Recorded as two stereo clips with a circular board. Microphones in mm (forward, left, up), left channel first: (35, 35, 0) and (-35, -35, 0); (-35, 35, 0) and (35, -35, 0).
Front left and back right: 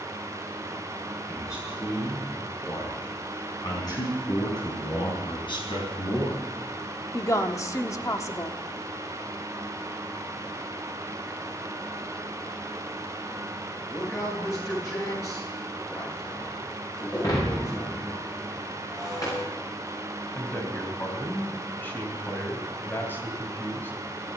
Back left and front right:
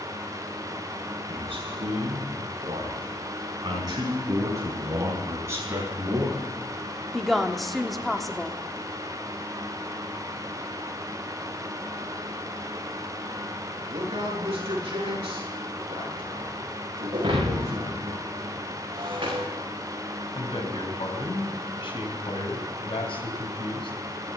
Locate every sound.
1.3 s a man speaking: 15° right, 6 m; by 6.4 s 25° left, 4 m
7.1 s a woman speaking: 45° left, 1.2 m
13.9 s a man speaking: 15° right, 9 m
17.1 s breaking glass: 10° right, 8.5 m
20.4 s a man speaking: 115° left, 3.5 m